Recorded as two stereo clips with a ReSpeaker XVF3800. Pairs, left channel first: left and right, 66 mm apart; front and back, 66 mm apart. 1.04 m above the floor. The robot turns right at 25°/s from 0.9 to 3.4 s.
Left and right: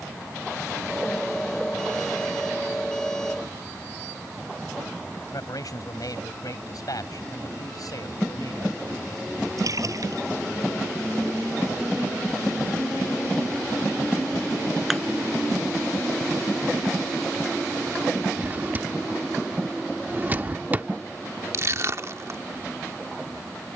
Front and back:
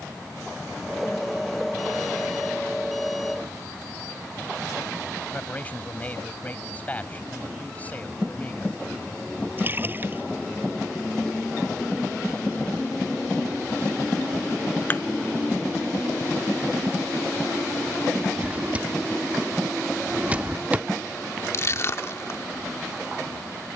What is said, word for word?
Preparations were made with great dispatch, and the fleet sailed for the Meander.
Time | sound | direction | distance
5.2 | a man speaking | 70° left | ?
9.6 | a splash | 120° right | ?
14.9 | a thud | 5° right | ?
18.4 | a drawer | 130° right | ?
21.5 | crushing | 45° right | ?